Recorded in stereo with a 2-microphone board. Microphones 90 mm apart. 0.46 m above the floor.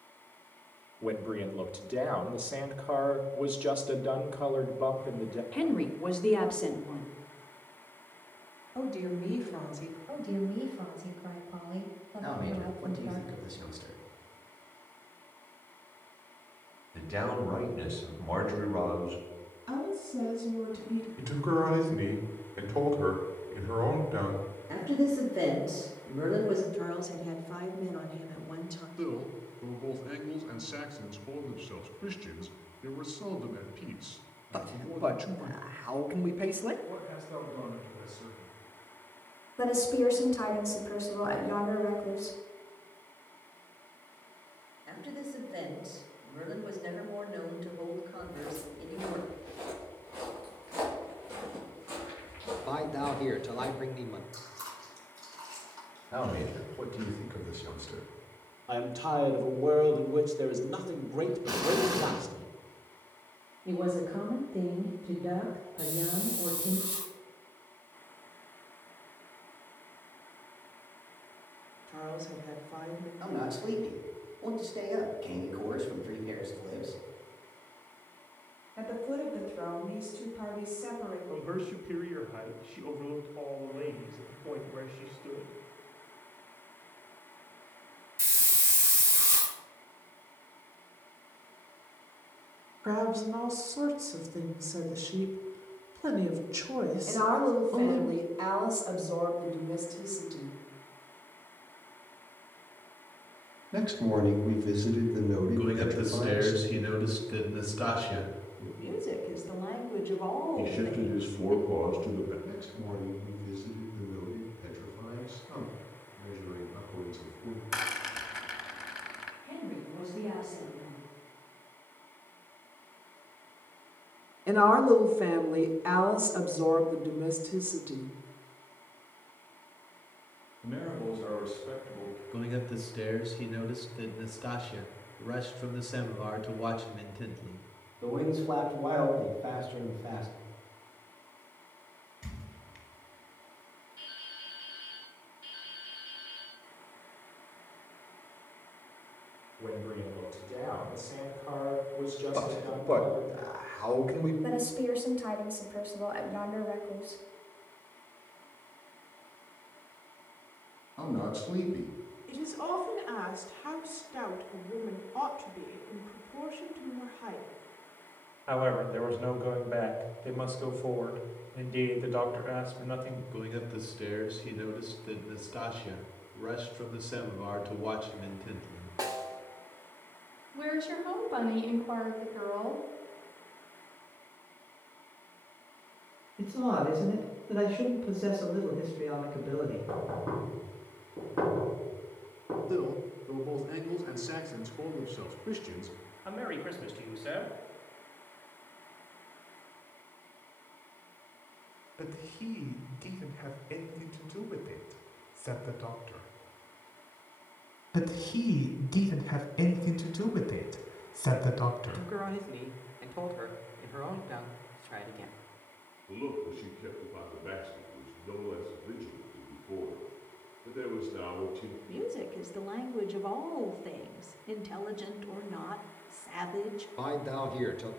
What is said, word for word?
When Brian looked down, the sandcar was just a dun-colored bump in the depth. Henry was the absent one. Oh dear me, Phronsie. Oh dear me, Phronsie, cried Polly. Now, Major, what do you think of this youngster? The downrightness of Marjorie Rogers. Alice says you are to be... He took her on his knee and told her, in her own tongue. After this event, Merlin was... Charles had had five men on him at one time. Still, though both Angles and Saxons called themselves Christians, they were seldom at peace. But, but uh, how can we pay Slick? What hast thou done unto this servant? Let us spear some tidings, Sir Percival, at yonder recluse. After this event, Merlin was never more known to hold converse in York. Bide thou here till I bring thee money. Now, Major, what do you think of this youngster? I am tired of a world in which there is nothing great but great lasting. It was a common thing to duck a young or timid. Charles had had five minutes. I'm not sleepy. Want to stay up. Candy course from three pairs of lips. At the foot of the throne, these two parties separated. From her superior height, she overlooked all the ladies at the point where she stood. Crabs and all sorts of things, said the sheep. Plenty of choice. In our little family, Only... Alice absorbed the domesticity. Next morning, we visited the noted... Going up the stairs, he noticed that Nastasia... Music is the language of all He shifted things. his forepaws to the back. Next morning, we visited the noted petrifying stump, measuring upwards of forty. Henry was the absent one. In our little family, Alice absorbed the domesticity. The Marrables are respectable. Going up the stairs, he noticed that Nastasia rushed from the samovar to watch him intently. The wings flapped wildly, faster and faster. When Brian looked down, the sandcar was just but, a But uh, how can we... Let us spear some tidings, Sir Percival, at yonder recluse. I'm not sleepy. It is often asked how stout a woman ought to be in proportion to her height. However, there was no going back. They must go forward. Indeed, the doctor asked for nothing. Going up the stairs, he noticed that Nastasia rushed from the samovar to watch him intently. Where's your home, Bunny? Inquired the girl. It's odd, isn't it, that I shouldn't possess a little histrionic ability. Still, though both Angles and Saxons call themselves Christians. A Merry Christmas to you, sir. But he didn't have anything to do with it, said the doctor. But he didn't have anything to do with it, said the doctor. He took her on his knee and told her, in her own tongue, to try it again. The look that she kept upon the basket was no less vigilant than before. But there was now a tune. Music is the language of all things, intelligent or not, savage. Bide thou here till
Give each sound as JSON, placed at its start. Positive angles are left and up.
{"t": 1.0, "sound": "a man speaking", "side_deg": -15, "distance_m": 0.8}
{"t": 5.5, "sound": "a woman speaking", "side_deg": 10, "distance_m": 0.7}
{"t": 8.8, "sound": "a woman speaking", "side_deg": 5, "distance_m": 1.2}
{"t": 10.1, "sound": "a woman speaking", "side_deg": -50, "distance_m": 2.5}
{"t": 12.2, "sound": "a man speaking", "side_deg": -50, "distance_m": 1.8}
{"t": 16.9, "sound": "a man speaking", "side_deg": -35, "distance_m": 2.5}
{"t": 19.7, "sound": "a woman speaking", "side_deg": -50, "distance_m": 2.5}
{"t": 21.2, "sound": "a man speaking", "side_deg": -35, "distance_m": 1.5}
{"t": 24.7, "sound": "a woman speaking", "side_deg": -40, "distance_m": 1.5}
{"t": 26.7, "sound": "a woman speaking", "side_deg": 10, "distance_m": 1.3}
{"t": 29.0, "sound": "a man speaking", "side_deg": -10, "distance_m": 0.9}
{"t": 34.5, "sound": "a man speaking", "side_deg": -20, "distance_m": 0.7}
{"t": 36.9, "sound": "a man speaking", "side_deg": -50, "distance_m": 1.7}
{"t": 39.6, "sound": "a woman speaking", "side_deg": 20, "distance_m": 1.3}
{"t": 44.9, "sound": "a woman speaking", "side_deg": -65, "distance_m": 2.0}
{"t": 48.2, "sound": "footsteps", "side_deg": -35, "distance_m": 3.0}
{"t": 52.7, "sound": "a man speaking", "side_deg": 5, "distance_m": 0.7}
{"t": 54.3, "sound": "chewing", "side_deg": -40, "distance_m": 2.0}
{"t": 56.1, "sound": "a man speaking", "side_deg": -25, "distance_m": 1.7}
{"t": 58.7, "sound": "a man speaking", "side_deg": -40, "distance_m": 1.0}
{"t": 61.5, "sound": "an explosion", "side_deg": -45, "distance_m": 0.9}
{"t": 63.6, "sound": "a woman speaking", "side_deg": -30, "distance_m": 1.1}
{"t": 65.8, "sound": "a hiss", "side_deg": -75, "distance_m": 2.5}
{"t": 71.9, "sound": "a woman speaking", "side_deg": -20, "distance_m": 1.1}
{"t": 73.2, "sound": "a man speaking", "side_deg": -65, "distance_m": 2.5}
{"t": 78.8, "sound": "a woman speaking", "side_deg": -15, "distance_m": 1.5}
{"t": 81.3, "sound": "a man speaking", "side_deg": -10, "distance_m": 0.8}
{"t": 88.2, "sound": "a hiss", "side_deg": -35, "distance_m": 1.6}
{"t": 92.8, "sound": "a woman speaking", "side_deg": -35, "distance_m": 1.1}
{"t": 97.1, "sound": "a woman speaking", "side_deg": -50, "distance_m": 1.8}
{"t": 103.7, "sound": "a man speaking", "side_deg": -50, "distance_m": 1.4}
{"t": 105.6, "sound": "a man speaking", "side_deg": -15, "distance_m": 2.5}
{"t": 108.8, "sound": "a woman speaking", "side_deg": 25, "distance_m": 1.2}
{"t": 110.6, "sound": "a man speaking", "side_deg": -40, "distance_m": 1.7}
{"t": 112.5, "sound": "a man speaking", "side_deg": -45, "distance_m": 2.5}
{"t": 117.7, "sound": "a rattle", "side_deg": -5, "distance_m": 0.9}
{"t": 119.4, "sound": "a woman speaking", "side_deg": -40, "distance_m": 3.0}
{"t": 124.5, "sound": "a woman speaking", "side_deg": -25, "distance_m": 0.8}
{"t": 130.6, "sound": "a man speaking", "side_deg": -5, "distance_m": 1.4}
{"t": 132.3, "sound": "a man speaking", "side_deg": 0, "distance_m": 0.8}
{"t": 138.0, "sound": "a man speaking", "side_deg": -50, "distance_m": 2.0}
{"t": 142.2, "sound": "a squeak", "side_deg": -5, "distance_m": 1.5}
{"t": 144.0, "sound": "dripping", "side_deg": -50, "distance_m": 2.5}
{"t": 149.6, "sound": "a man speaking", "side_deg": -35, "distance_m": 1.8}
{"t": 152.3, "sound": "a man speaking", "side_deg": -30, "distance_m": 1.6}
{"t": 154.4, "sound": "a woman speaking", "side_deg": -20, "distance_m": 1.5}
{"t": 161.0, "sound": "a man speaking", "side_deg": -25, "distance_m": 2.5}
{"t": 162.3, "sound": "a woman speaking", "side_deg": -25, "distance_m": 1.2}
{"t": 168.5, "sound": "a man speaking", "side_deg": -25, "distance_m": 1.5}
{"t": 173.3, "sound": "a man speaking", "side_deg": -15, "distance_m": 1.1}
{"t": 179.0, "sound": "a snare drum", "side_deg": -45, "distance_m": 0.9}
{"t": 180.5, "sound": "a woman speaking", "side_deg": -65, "distance_m": 1.9}
{"t": 186.4, "sound": "a man speaking", "side_deg": -15, "distance_m": 1.3}
{"t": 189.9, "sound": "knocking", "side_deg": -55, "distance_m": 3.5}
{"t": 192.7, "sound": "a man speaking", "side_deg": -35, "distance_m": 1.0}
{"t": 196.2, "sound": "a man speaking", "side_deg": -10, "distance_m": 1.2}
{"t": 202.0, "sound": "a man speaking", "side_deg": 25, "distance_m": 0.8}
{"t": 207.9, "sound": "a man speaking", "side_deg": 45, "distance_m": 1.0}
{"t": 211.9, "sound": "a man speaking", "side_deg": -25, "distance_m": 0.8}
{"t": 216.1, "sound": "a man speaking", "side_deg": -25, "distance_m": 1.4}
{"t": 221.9, "sound": "a woman speaking", "side_deg": -10, "distance_m": 0.8}
{"t": 227.0, "sound": "a man speaking", "side_deg": 0, "distance_m": 0.7}